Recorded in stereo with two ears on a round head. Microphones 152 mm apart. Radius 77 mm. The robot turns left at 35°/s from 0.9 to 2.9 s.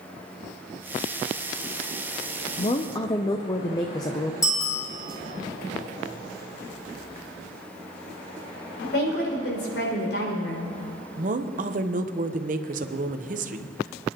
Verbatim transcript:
Among other noteworthy makers of local a banquet had been spread in the dining room. Among other noteworthy makers of Roman history,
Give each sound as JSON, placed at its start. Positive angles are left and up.
{"t": 2.6, "sound": "a woman speaking", "side_deg": 35, "distance_m": 0.6}
{"t": 4.4, "sound": "a bicycle bell", "side_deg": 20, "distance_m": 4.5}
{"t": 8.8, "sound": "a woman speaking", "side_deg": 70, "distance_m": 6.0}
{"t": 11.2, "sound": "a woman speaking", "side_deg": -45, "distance_m": 0.9}